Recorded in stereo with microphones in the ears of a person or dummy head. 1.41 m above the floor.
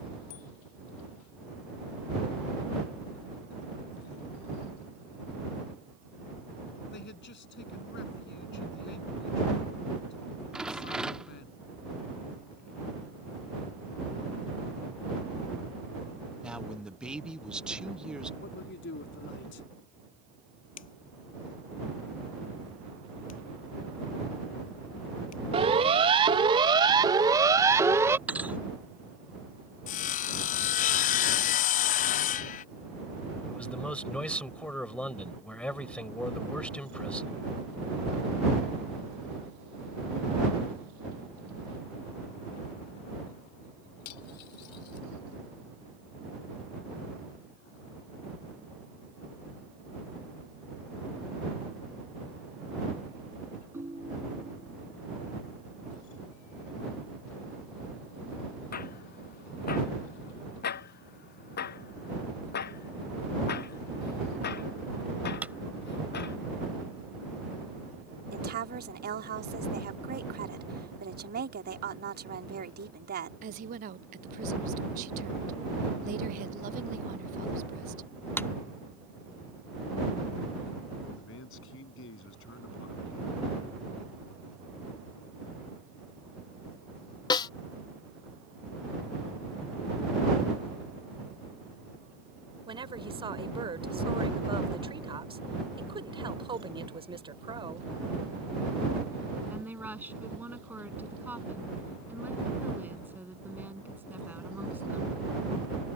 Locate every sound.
0.3 s a bicycle bell: 70° left (ahead or behind)
6.9 s a man speaking: 60° left (ahead or behind)
10.5 s a rattle: 5° right (ahead or behind)
16.4 s a man speaking: 5° right (ahead or behind)
18.4 s a man speaking: 60° left (ahead or behind)
20.8 s a finger snap: 40° left (ahead or behind)
25.5 s a siren: 30° right (ahead or behind); by 28.2 s 10° right (ahead or behind)
28.3 s a thud: 10° right (ahead or behind)
29.9 s sawing: 30° left (ahead or behind)
33.5 s a man speaking: 5° left (ahead or behind)
44.0 s cutlery clinking: 60° left (ahead or behind)
53.7 s a ringtone: 15° right (ahead or behind)
58.7 s footsteps: 50° left (ahead or behind); by 66.3 s 55° left (ahead or behind)
65.4 s a clap: 10° right (ahead or behind)
68.3 s a woman speaking: 50° right (ahead or behind)
73.4 s a woman speaking: 45° right (ahead or behind)
78.4 s a clap: 10° left (ahead or behind)
81.2 s a man speaking: 70° left (ahead or behind)
87.3 s a snare drum: 25° left (ahead or behind)
92.7 s a woman speaking: 25° right (ahead or behind)
99.5 s a woman speaking: 10° right (ahead or behind)